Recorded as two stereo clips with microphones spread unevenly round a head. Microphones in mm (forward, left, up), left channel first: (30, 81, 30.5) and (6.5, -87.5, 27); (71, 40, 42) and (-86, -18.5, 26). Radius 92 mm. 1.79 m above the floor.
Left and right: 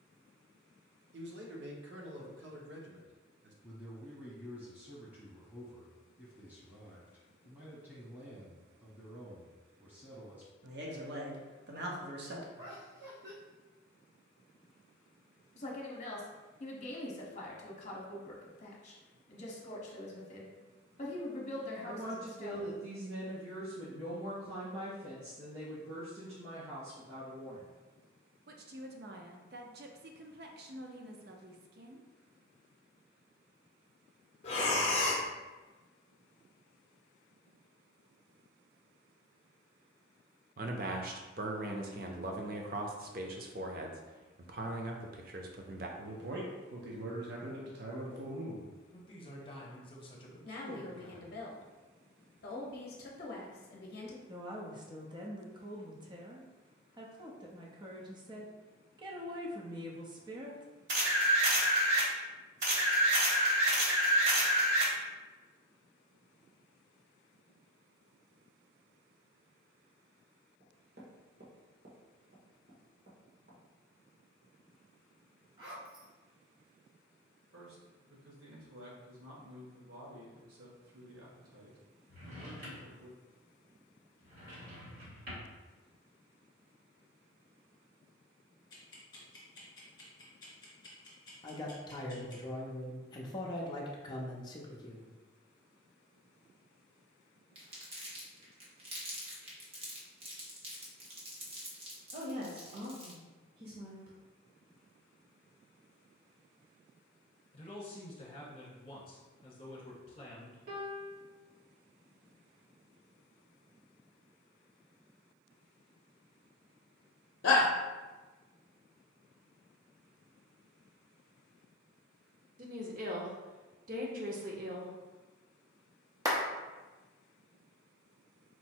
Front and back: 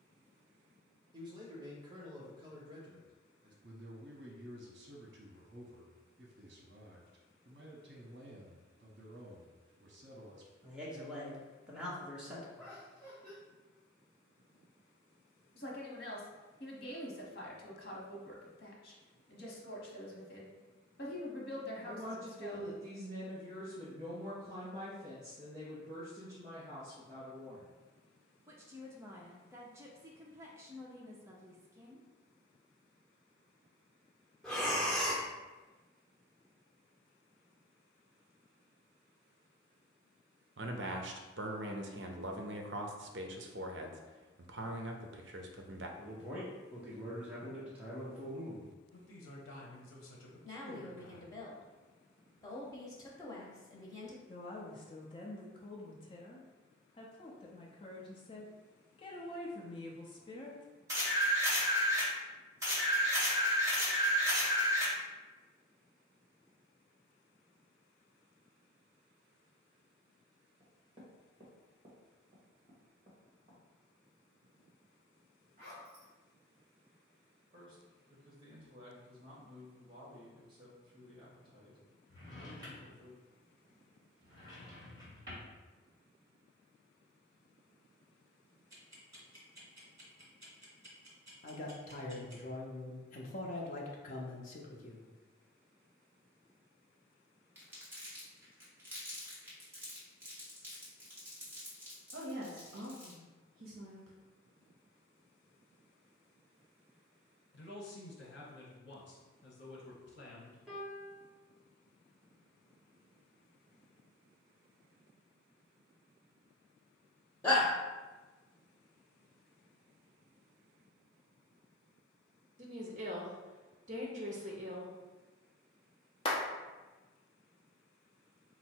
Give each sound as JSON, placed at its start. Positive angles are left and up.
{"t": 1.1, "sound": "a man speaking", "azimuth_deg": -90, "distance_m": 0.9}
{"t": 3.6, "sound": "a man speaking", "azimuth_deg": -175, "distance_m": 0.7}
{"t": 10.6, "sound": "a man speaking", "azimuth_deg": -70, "distance_m": 1.0}
{"t": 12.6, "sound": "laughter", "azimuth_deg": -65, "distance_m": 1.2}
{"t": 15.6, "sound": "a woman speaking", "azimuth_deg": 35, "distance_m": 1.0}
{"t": 21.8, "sound": "a woman speaking", "azimuth_deg": -115, "distance_m": 1.6}
{"t": 28.5, "sound": "a woman speaking", "azimuth_deg": -80, "distance_m": 0.6}
{"t": 34.4, "sound": "breathing", "azimuth_deg": 95, "distance_m": 0.6}
{"t": 40.6, "sound": "a man speaking", "azimuth_deg": -135, "distance_m": 0.5}
{"t": 46.0, "sound": "a man speaking", "azimuth_deg": -75, "distance_m": 0.6}
{"t": 48.9, "sound": "a man speaking", "azimuth_deg": 20, "distance_m": 1.1}
{"t": 50.4, "sound": "a woman speaking", "azimuth_deg": 85, "distance_m": 0.7}
{"t": 54.3, "sound": "a woman speaking", "azimuth_deg": -35, "distance_m": 0.7}
{"t": 60.9, "sound": "a camera shutter", "azimuth_deg": -85, "distance_m": 1.8}
{"t": 70.6, "sound": "knocking", "azimuth_deg": -95, "distance_m": 1.2}
{"t": 75.6, "sound": "a zipper", "azimuth_deg": -140, "distance_m": 1.6}
{"t": 77.5, "sound": "a man speaking", "azimuth_deg": -95, "distance_m": 1.5}
{"t": 82.1, "sound": "a drawer", "azimuth_deg": -90, "distance_m": 1.9}
{"t": 88.7, "sound": "ticking", "azimuth_deg": 135, "distance_m": 1.2}
{"t": 91.4, "sound": "a man speaking", "azimuth_deg": 25, "distance_m": 0.5}
{"t": 97.5, "sound": "crumpling", "azimuth_deg": -80, "distance_m": 0.9}
{"t": 102.1, "sound": "a woman speaking", "azimuth_deg": -135, "distance_m": 0.7}
{"t": 107.5, "sound": "a man speaking", "azimuth_deg": 25, "distance_m": 1.3}
{"t": 110.7, "sound": "a piano", "azimuth_deg": -65, "distance_m": 1.3}
{"t": 117.4, "sound": "a shout", "azimuth_deg": 100, "distance_m": 0.6}
{"t": 122.6, "sound": "a woman speaking", "azimuth_deg": -120, "distance_m": 0.7}
{"t": 126.2, "sound": "a clap", "azimuth_deg": -30, "distance_m": 0.9}